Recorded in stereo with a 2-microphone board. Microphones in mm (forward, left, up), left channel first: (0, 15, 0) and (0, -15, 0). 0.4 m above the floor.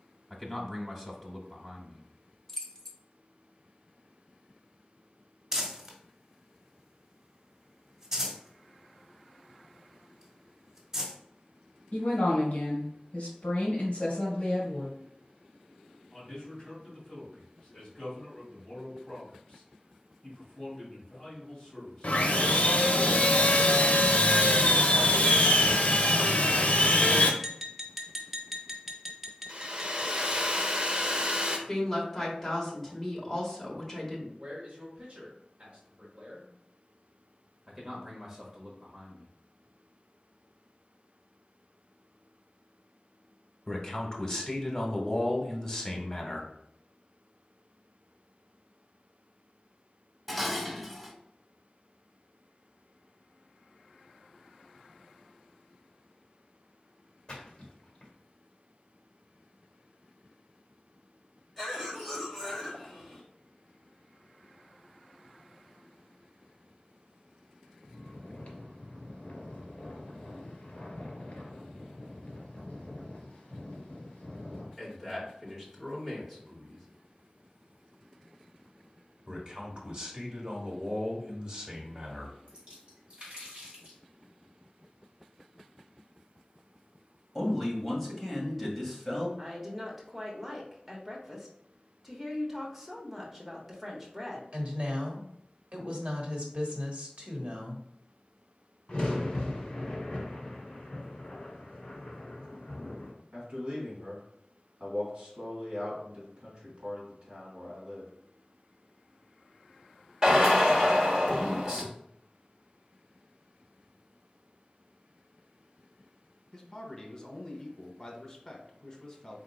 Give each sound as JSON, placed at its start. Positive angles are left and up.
{"t": 0.3, "sound": "a man speaking", "side_deg": 10, "distance_m": 0.9}
{"t": 2.5, "sound": "keys jangling", "side_deg": 10, "distance_m": 0.8}
{"t": 5.5, "sound": "crumpling", "side_deg": -25, "distance_m": 1.5}
{"t": 11.9, "sound": "a woman speaking", "side_deg": 45, "distance_m": 2.0}
{"t": 16.1, "sound": "a man speaking", "side_deg": 25, "distance_m": 2.5}
{"t": 22.0, "sound": "sawing", "side_deg": 60, "distance_m": 0.7}
{"t": 27.4, "sound": "tapping", "side_deg": -10, "distance_m": 0.6}
{"t": 29.5, "sound": "a hair dryer", "side_deg": -40, "distance_m": 0.7}
{"t": 31.7, "sound": "a woman speaking", "side_deg": 10, "distance_m": 1.6}
{"t": 34.4, "sound": "a man speaking", "side_deg": -40, "distance_m": 1.8}
{"t": 37.7, "sound": "a man speaking", "side_deg": -5, "distance_m": 1.1}
{"t": 43.7, "sound": "a man speaking", "side_deg": 25, "distance_m": 1.0}
{"t": 50.3, "sound": "dishes clattering", "side_deg": 0, "distance_m": 0.8}
{"t": 57.3, "sound": "a splash", "side_deg": 30, "distance_m": 1.7}
{"t": 61.6, "sound": "a cough", "side_deg": 5, "distance_m": 2.0}
{"t": 67.8, "sound": "snoring", "side_deg": 45, "distance_m": 2.5}
{"t": 74.8, "sound": "a man speaking", "side_deg": 0, "distance_m": 1.5}
{"t": 79.3, "sound": "a man speaking", "side_deg": -40, "distance_m": 1.3}
{"t": 82.5, "sound": "a splash", "side_deg": -40, "distance_m": 2.5}
{"t": 87.3, "sound": "a man speaking", "side_deg": 0, "distance_m": 1.7}
{"t": 89.4, "sound": "a woman speaking", "side_deg": -5, "distance_m": 1.0}
{"t": 94.5, "sound": "a woman speaking", "side_deg": -50, "distance_m": 1.2}
{"t": 98.9, "sound": "a crack", "side_deg": 30, "distance_m": 1.7}
{"t": 103.3, "sound": "a man speaking", "side_deg": -45, "distance_m": 2.5}
{"t": 110.2, "sound": "a drill", "side_deg": -25, "distance_m": 1.3}
{"t": 116.5, "sound": "a man speaking", "side_deg": 25, "distance_m": 0.9}